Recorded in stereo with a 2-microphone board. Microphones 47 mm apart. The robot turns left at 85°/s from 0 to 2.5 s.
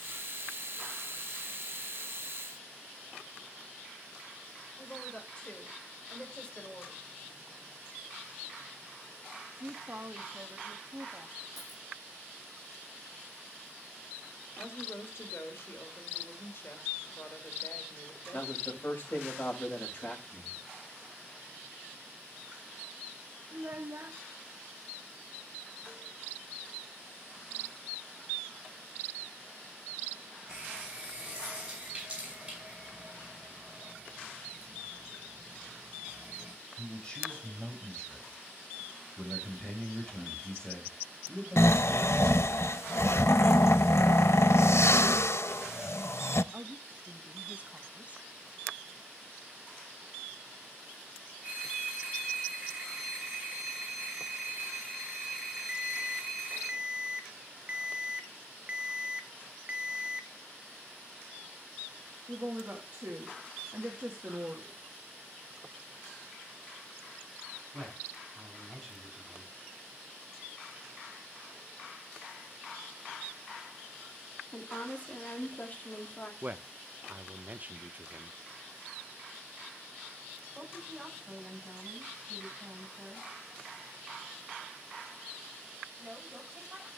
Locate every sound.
4.8 s a woman speaking: 20° left (ahead or behind), 4 m
9.6 s a woman speaking: 40° right (ahead or behind), 1.4 m
11.6 s a dropped coin: centre (ahead or behind), 7 m
14.6 s a woman speaking: 55° left (ahead or behind), 3 m
18.3 s a man speaking: 45° left (ahead or behind), 5 m
23.5 s a child speaking: 50° right (ahead or behind), 0.9 m
30.5 s a running tap: 20° right (ahead or behind), 7 m
36.8 s a man speaking: 15° left (ahead or behind), 5.5 m
41.6 s snoring: 70° left (ahead or behind), 0.5 m
46.5 s a woman speaking: 35° right (ahead or behind), 1.2 m
51.4 s a phone ringing: 20° right (ahead or behind), 7.5 m
55.7 s an alarm: 35° right (ahead or behind), 0.9 m
62.3 s a woman speaking: 35° right (ahead or behind), 2.0 m
67.7 s a man speaking: 5° left (ahead or behind), 8.5 m
74.5 s a woman speaking: 30° left (ahead or behind), 2 m
76.4 s a man speaking: 40° right (ahead or behind), 0.5 m
80.5 s a woman speaking: centre (ahead or behind), 6 m
86.0 s a woman speaking: 20° right (ahead or behind), 6 m